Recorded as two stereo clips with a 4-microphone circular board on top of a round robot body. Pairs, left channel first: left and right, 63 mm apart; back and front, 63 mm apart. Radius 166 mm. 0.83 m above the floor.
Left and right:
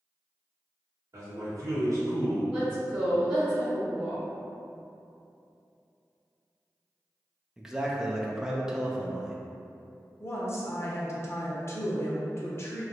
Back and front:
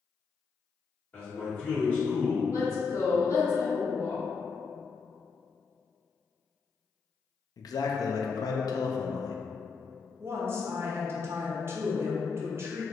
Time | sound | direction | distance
1.1 | a man speaking | 115° right | 1.2 m
2.5 | a woman speaking | straight behind | 1.9 m
7.6 | a man speaking | 170° right | 0.5 m
10.2 | a woman speaking | 45° left | 0.8 m